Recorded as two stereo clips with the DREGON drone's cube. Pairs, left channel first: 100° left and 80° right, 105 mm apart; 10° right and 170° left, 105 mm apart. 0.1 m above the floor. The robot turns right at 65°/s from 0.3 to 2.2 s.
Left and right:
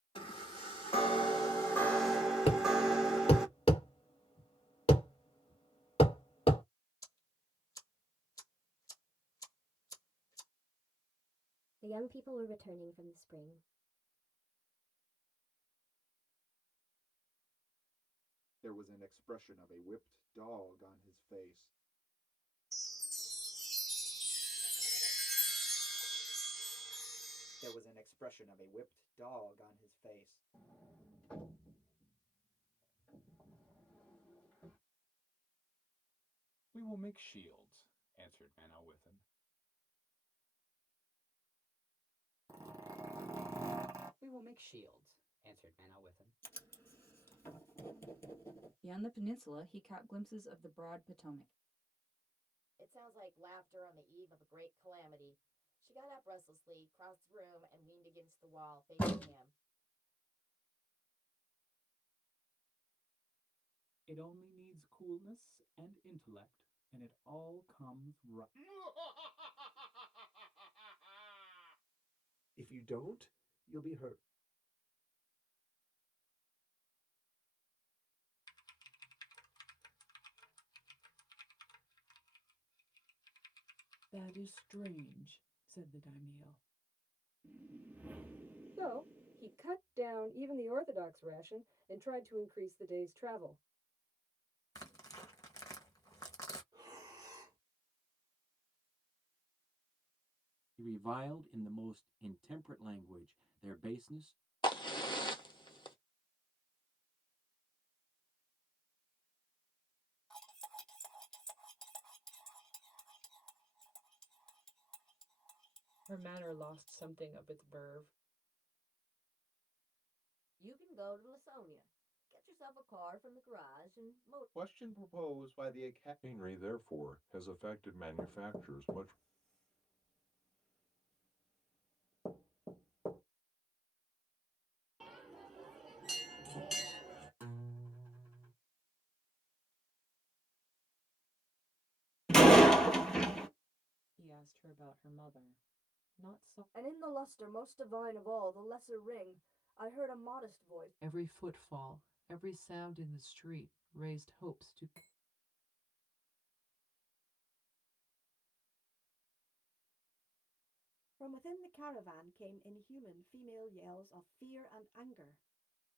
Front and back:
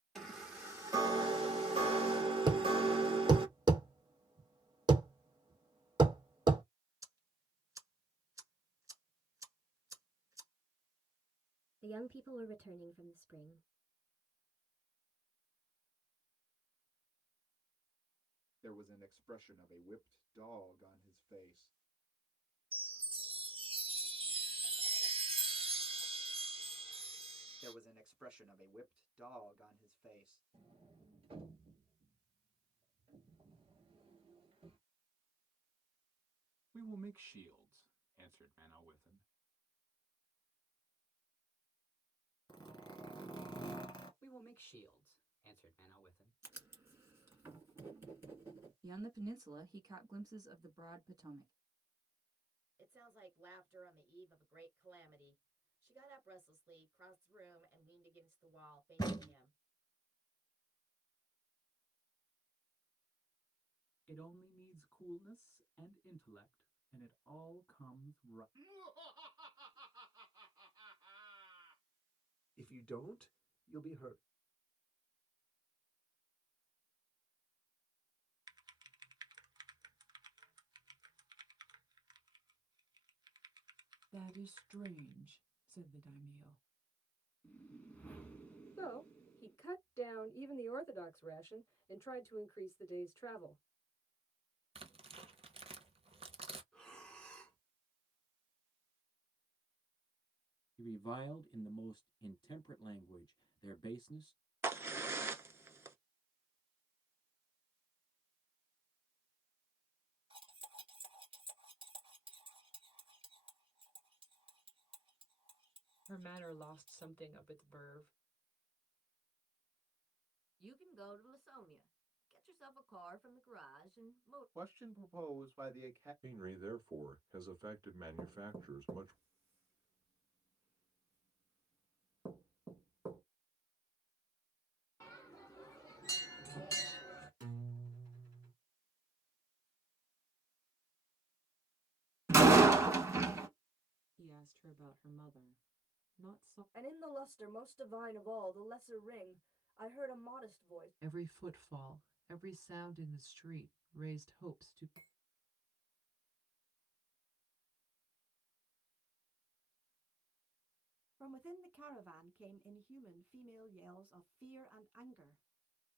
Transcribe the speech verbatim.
The young people were returning from the spring. There was an expression of a whipped dog on his face. There was an expression of a whipped dog on his face. We will make shields, answered Manawyddan. We will make shields, answered Manawyddan. Beyond the peninsula, he caught glimpses of the broad Potomac. It sounds like laughter on the eve of a great calamity. She got up restlessly, crossed the room, and leaned against the wall, facing him. It only needs coolness and intellect, and it all comes right. If you don't, you'll be hurt. That is strange, said the daimyo. So, he cut down even the Orthodox ration and tried to increase the day's travel. He reviled in the most intemperate language their baseness, Her manner lost something of its verve. You can go to Lasonia. Get yourself a car from the garage and motor. Question proposed by the Academy, therefore, has affected manufacturers much. He asked her about her mother. Not so. And in the luster most divine of all, the lesser ring, I heard a modest voice. Every footfall, every sound in the street raised hopes to. From within the caravan came inhuman female yells of fear and anger.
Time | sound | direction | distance
0.1 | a chime | 75° left | 1.2 m
2.5 | a thud | 125° left | 0.7 m
7.0 | ticking | 130° left | 0.9 m
11.8 | a woman speaking | 130° right | 2 m
18.6 | a man speaking | 165° left | 1.8 m
22.7 | a chime | 170° right | 1.2 m
27.6 | a man speaking | 105° left | 1.1 m
30.5 | a sliding door | 175° left | 1.1 m
36.7 | a man speaking | 140° left | 1.3 m
42.5 | a zipper | 35° right | 1.4 m
44.2 | a man speaking | 50° right | 1.5 m
46.4 | writing | 135° left | 1.7 m
48.8 | a woman speaking | 175° right | 1.3 m
52.8 | a woman speaking | 130° right | 1.7 m
59.0 | a crack | 30° left | 0.9 m
64.1 | a man speaking | 25° left | 1.7 m
68.5 | laughter | 170° right | 1.3 m
72.6 | a man speaking | 50° left | 1.1 m
78.5 | typing on a keyboard | 135° left | 0.6 m
84.1 | a woman speaking | 125° left | 1.2 m
87.4 | a whoosh | 60° right | 0.6 m
88.8 | a woman speaking | 50° right | 1.2 m
94.8 | tearing paper | 155° left | 0.9 m
96.7 | breathing | 90° right | 1.0 m
100.8 | a man speaking | 5° right | 1.2 m
104.6 | a crack | 110° left | 0.5 m
110.3 | cutlery clinking | 175° right | 1.6 m
116.1 | a woman speaking | 60° right | 1.7 m
120.6 | a woman speaking | 105° right | 1.3 m
124.5 | a man speaking | straight behind | 1.4 m
126.2 | a man speaking | straight behind | 1.5 m
128.2 | knocking | 165° left | 1.2 m
135.0 | a bell | 5° left | 1.6 m
137.4 | a guitar | 145° right | 1.7 m
142.3 | a door slam | straight behind | 0.8 m
144.2 | a woman speaking | 145° left | 1.6 m
146.7 | a woman speaking | 135° right | 1.8 m
151.0 | a woman speaking | 145° right | 2 m
155.0 | cutlery clinking | 160° left | 1.0 m
161.2 | a woman speaking | 125° left | 1.1 m